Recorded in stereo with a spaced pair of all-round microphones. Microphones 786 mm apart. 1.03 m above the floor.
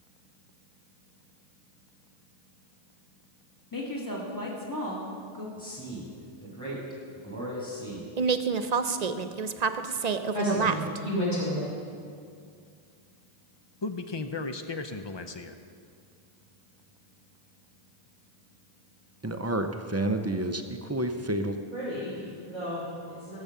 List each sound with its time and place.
3.7 s a woman speaking: 25° left (ahead or behind), 2.5 m
5.6 s a man speaking: 15° left (ahead or behind), 6 m
8.2 s a woman speaking: 60° right (ahead or behind), 0.8 m
10.3 s a woman speaking: 65° left (ahead or behind), 5.5 m
13.8 s a man speaking: 35° left (ahead or behind), 0.6 m
19.2 s a man speaking: 20° right (ahead or behind), 0.6 m
21.7 s a woman speaking: 70° left (ahead or behind), 4 m